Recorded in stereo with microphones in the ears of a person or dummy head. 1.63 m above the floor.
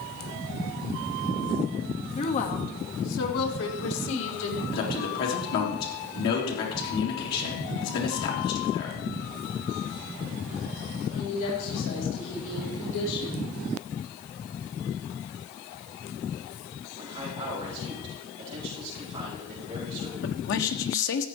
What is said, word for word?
You're well. Sir Wilfrid received and... But up to the present moment, no direct communication has been established with her. You need exercise to keep you in condition. High power is used. Attention is confined within a very certain... But why should you say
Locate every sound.
2.2 s a woman speaking: 40° left (ahead or behind), 1.6 m; by 4.6 s 85° left, 3 m
4.7 s a man speaking: 70° left (ahead or behind), 3.5 m
11.1 s a woman speaking: 85° left, 4.5 m
17.0 s a man speaking: 15° right (ahead or behind), 7 m
20.2 s a man speaking: 70° left (ahead or behind), 1.4 m